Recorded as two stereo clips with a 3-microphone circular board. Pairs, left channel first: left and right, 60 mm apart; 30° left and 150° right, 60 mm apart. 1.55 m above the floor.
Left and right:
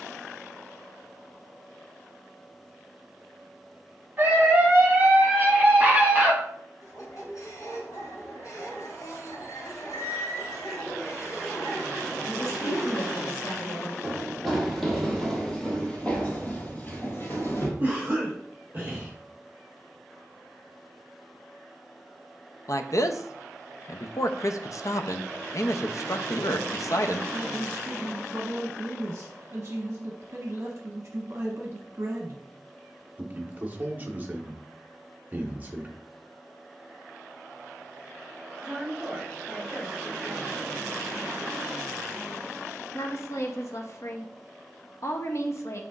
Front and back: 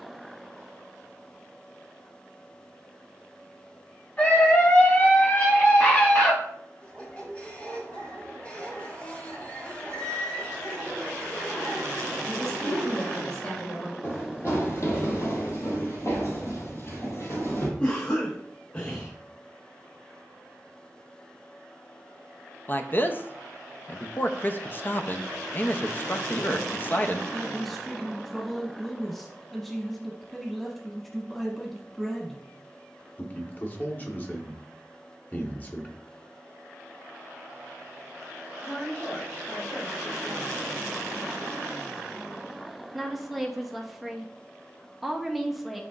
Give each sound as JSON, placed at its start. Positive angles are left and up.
{"t": 4.2, "sound": "a scream", "azimuth_deg": -25, "distance_m": 3.0}
{"t": 6.8, "sound": "a squeak", "azimuth_deg": 100, "distance_m": 3.5}
{"t": 12.2, "sound": "a woman speaking", "azimuth_deg": 100, "distance_m": 3.0}
{"t": 14.0, "sound": "running footsteps", "azimuth_deg": -5, "distance_m": 3.0}
{"t": 17.8, "sound": "a cough", "azimuth_deg": -35, "distance_m": 4.0}
{"t": 22.7, "sound": "a man speaking", "azimuth_deg": 85, "distance_m": 0.6}
{"t": 27.3, "sound": "a man speaking", "azimuth_deg": -55, "distance_m": 1.2}
{"t": 33.2, "sound": "a man speaking", "azimuth_deg": -30, "distance_m": 1.3}
{"t": 38.6, "sound": "a woman speaking", "azimuth_deg": -5, "distance_m": 3.0}
{"t": 42.9, "sound": "a woman speaking", "azimuth_deg": 120, "distance_m": 0.9}